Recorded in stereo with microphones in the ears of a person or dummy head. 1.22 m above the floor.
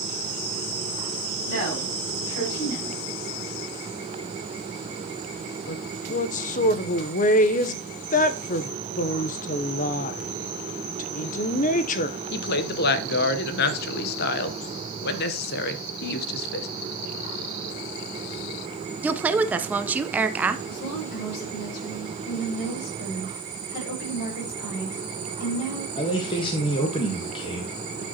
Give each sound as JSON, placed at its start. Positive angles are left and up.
{"t": 1.4, "sound": "a woman speaking", "side_deg": 40, "distance_m": 6.5}
{"t": 5.7, "sound": "a woman speaking", "side_deg": 40, "distance_m": 0.8}
{"t": 12.3, "sound": "a woman speaking", "side_deg": 50, "distance_m": 0.9}
{"t": 19.0, "sound": "a woman speaking", "side_deg": -10, "distance_m": 0.6}
{"t": 20.7, "sound": "a woman speaking", "side_deg": 50, "distance_m": 4.5}
{"t": 25.9, "sound": "a man speaking", "side_deg": 30, "distance_m": 1.3}